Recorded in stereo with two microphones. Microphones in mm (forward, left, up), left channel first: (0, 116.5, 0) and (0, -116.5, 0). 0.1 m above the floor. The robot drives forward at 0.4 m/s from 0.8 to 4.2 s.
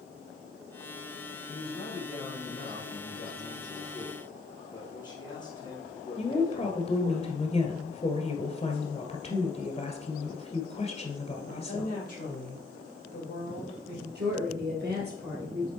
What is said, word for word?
You will probably meet him again, for he will find an opportunity of asking you a few questions about myself. So naturally, the world, the majority, the advanced party,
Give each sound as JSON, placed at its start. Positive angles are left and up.
{"t": 1.5, "sound": "a man speaking", "side_deg": 25, "distance_m": 1.9}
{"t": 6.2, "sound": "a woman speaking", "side_deg": 25, "distance_m": 1.5}
{"t": 11.4, "sound": "a woman speaking", "side_deg": 35, "distance_m": 3.5}
{"t": 14.2, "sound": "a woman speaking", "side_deg": -45, "distance_m": 2.5}